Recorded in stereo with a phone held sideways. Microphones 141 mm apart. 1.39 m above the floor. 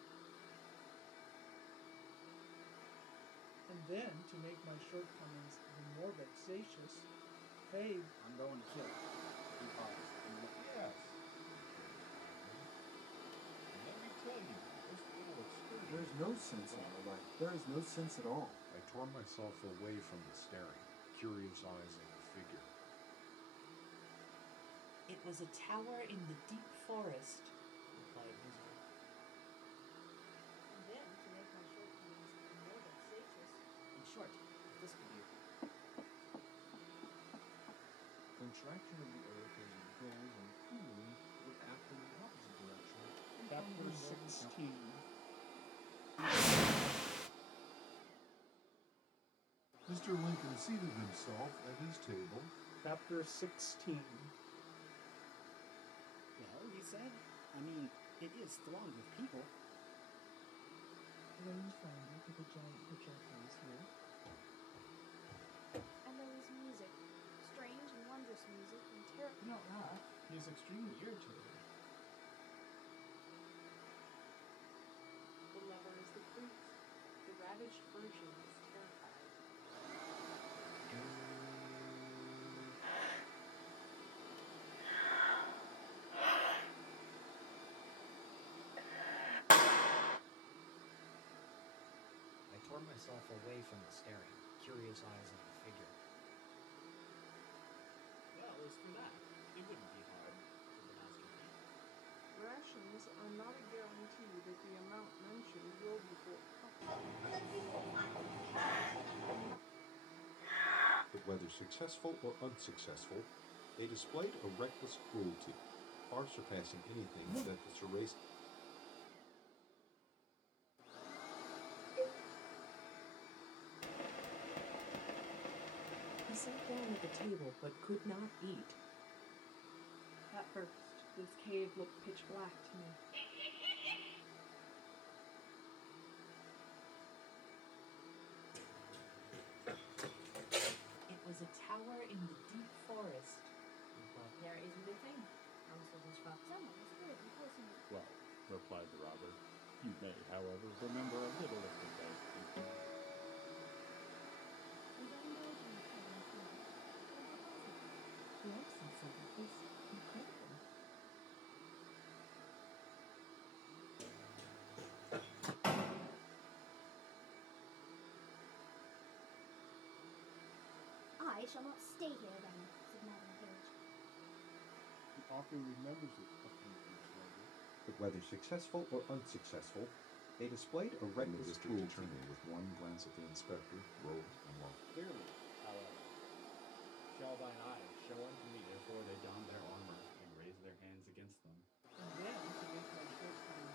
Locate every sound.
3.7 s a woman speaking: 55° right (ahead or behind), 1.2 m
8.2 s a man speaking: 40° left (ahead or behind), 1.0 m
10.6 s a man speaking: 70° left (ahead or behind), 0.9 m
15.9 s a man speaking: 20° right (ahead or behind), 1.0 m
18.7 s a man speaking: 20° left (ahead or behind), 0.8 m
25.1 s a man speaking: 55° right (ahead or behind), 1.1 m
30.7 s a woman speaking: 50° left (ahead or behind), 1.3 m
34.0 s a man speaking: 5° left (ahead or behind), 1.1 m
35.3 s knocking: 15° left (ahead or behind), 1.5 m
38.4 s a man speaking: 25° right (ahead or behind), 1.4 m
43.5 s a man speaking: 50° left (ahead or behind), 0.7 m
46.2 s a whoosh: 5° right (ahead or behind), 0.5 m
49.9 s a man speaking: 5° right (ahead or behind), 1.4 m
52.8 s a man speaking: 30° left (ahead or behind), 0.9 m
56.4 s a man speaking: 70° right (ahead or behind), 0.6 m
61.4 s a woman speaking: 30° left (ahead or behind), 1.2 m
64.2 s running footsteps: 35° left (ahead or behind), 1.6 m; by 66.0 s 5° left (ahead or behind), 1.4 m
66.0 s a woman speaking: 5° right (ahead or behind), 0.9 m
69.4 s a woman speaking: 35° left (ahead or behind), 1.1 m
75.5 s a woman speaking: 5° left (ahead or behind), 1.2 m
80.9 s singing: 10° right (ahead or behind), 1.4 m
82.8 s breathing: 55° left (ahead or behind), 0.9 m
89.5 s a clap: 65° left (ahead or behind), 0.7 m
92.5 s a man speaking: centre (ahead or behind), 1.3 m
98.3 s a man speaking: 75° left (ahead or behind), 0.7 m
102.3 s a woman speaking: 20° right (ahead or behind), 0.8 m
106.8 s a bird: 45° right (ahead or behind), 1.6 m
108.5 s breathing: 20° left (ahead or behind), 1.5 m
111.1 s a man speaking: 35° left (ahead or behind), 0.8 m
117.1 s a zipper: 5° left (ahead or behind), 0.9 m
122.0 s a cowbell: 15° left (ahead or behind), 1.6 m
123.8 s a pop: 65° left (ahead or behind), 1.2 m
126.3 s a woman speaking: 20° right (ahead or behind), 0.9 m
130.3 s a woman speaking: 10° right (ahead or behind), 1.1 m
133.1 s laughter: 45° right (ahead or behind), 1.3 m
138.5 s running footsteps: 15° right (ahead or behind), 1.4 m; by 141.0 s 5° left (ahead or behind), 1.9 m
141.1 s a man speaking: 10° left (ahead or behind), 1.2 m
144.4 s a woman speaking: 10° left (ahead or behind), 1.6 m
146.4 s a woman speaking: 55° right (ahead or behind), 0.6 m
147.9 s a man speaking: 40° right (ahead or behind), 0.6 m
152.6 s a guitar: 55° left (ahead or behind), 0.7 m
155.0 s a woman speaking: 10° right (ahead or behind), 1.5 m
158.4 s a woman speaking: 70° left (ahead or behind), 1.1 m
164.0 s running footsteps: 5° right (ahead or behind), 1.5 m; by 165.5 s 35° right (ahead or behind), 1.7 m
165.6 s a door slam: 10° left (ahead or behind), 1.3 m
171.2 s a woman speaking: 25° right (ahead or behind), 0.7 m
175.2 s a man speaking: 70° right (ahead or behind), 0.9 m
177.9 s a man speaking: 25° left (ahead or behind), 0.6 m
181.2 s a man speaking: 25° left (ahead or behind), 0.9 m
184.9 s a man speaking: 15° left (ahead or behind), 0.6 m
188.6 s a man speaking: 50° right (ahead or behind), 1.3 m
192.0 s a woman speaking: 70° right (ahead or behind), 0.6 m